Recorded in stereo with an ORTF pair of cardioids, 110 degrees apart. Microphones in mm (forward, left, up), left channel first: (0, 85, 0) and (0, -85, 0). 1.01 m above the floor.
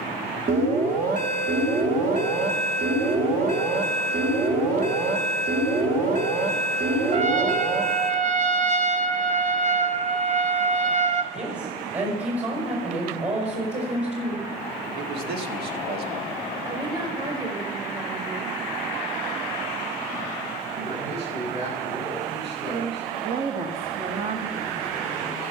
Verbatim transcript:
And it keeps on happening, all sorts of things too. It was this, Mister Osmond. I would not argue with you about it. Maybe that's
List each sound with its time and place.
0.5 s an alarm: 55° right, 2.5 m
7.1 s a trumpet: 45° right, 0.9 m
11.3 s a woman speaking: 40° right, 5 m
15.0 s a man speaking: 70° right, 1.7 m
16.6 s a woman speaking: 25° right, 4.5 m
20.7 s a man speaking: 40° right, 6.5 m
22.7 s a woman speaking: 35° right, 1.1 m